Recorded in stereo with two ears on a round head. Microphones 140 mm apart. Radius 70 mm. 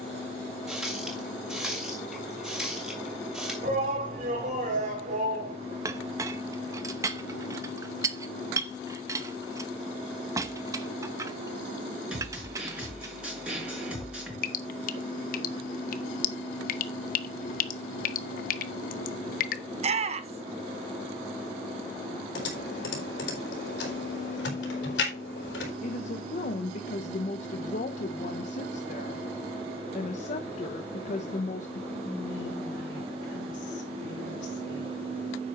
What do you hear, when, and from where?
0.7 s a running tap: 5° right (ahead or behind), 6 m
3.6 s a shout: 55° right (ahead or behind), 4 m
5.8 s a clink: 20° right (ahead or behind), 0.8 m
12.1 s a snare drum: 5° right (ahead or behind), 5 m
14.4 s dripping: 60° left (ahead or behind), 0.9 m
19.7 s a shout: 40° right (ahead or behind), 1.3 m
22.4 s typing on a keyboard: 90° left, 4 m
25.8 s a woman speaking: 50° left (ahead or behind), 0.9 m
31.9 s whispering: 80° left, 3.5 m